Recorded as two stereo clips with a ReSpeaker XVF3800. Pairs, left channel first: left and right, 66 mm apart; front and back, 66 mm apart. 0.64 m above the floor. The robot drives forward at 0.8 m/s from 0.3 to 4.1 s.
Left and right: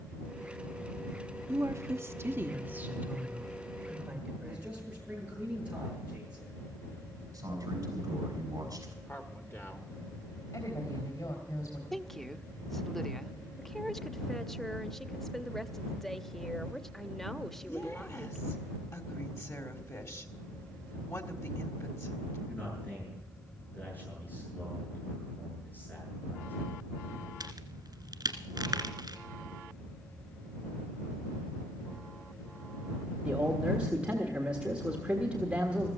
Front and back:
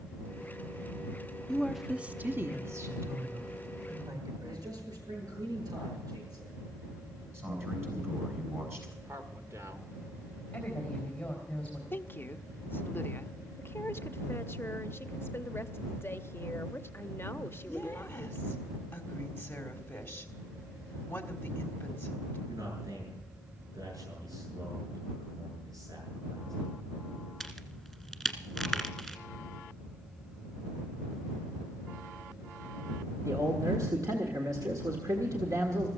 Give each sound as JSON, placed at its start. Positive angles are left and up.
{"t": 1.5, "sound": "a woman speaking", "azimuth_deg": -75, "distance_m": 0.8}
{"t": 4.4, "sound": "a man speaking", "azimuth_deg": -165, "distance_m": 9.0}
{"t": 7.3, "sound": "a man speaking", "azimuth_deg": -125, "distance_m": 6.0}
{"t": 9.1, "sound": "a man speaking", "azimuth_deg": 145, "distance_m": 1.8}
{"t": 10.5, "sound": "a woman speaking", "azimuth_deg": 70, "distance_m": 3.5}
{"t": 11.9, "sound": "a woman speaking", "azimuth_deg": 5, "distance_m": 0.6}
{"t": 13.6, "sound": "a woman speaking", "azimuth_deg": 5, "distance_m": 0.7}
{"t": 17.6, "sound": "a woman speaking", "azimuth_deg": 55, "distance_m": 1.7}
{"t": 22.5, "sound": "a man speaking", "azimuth_deg": 150, "distance_m": 7.5}
{"t": 27.4, "sound": "a crack", "azimuth_deg": -90, "distance_m": 1.6}
{"t": 33.2, "sound": "a man speaking", "azimuth_deg": -160, "distance_m": 1.6}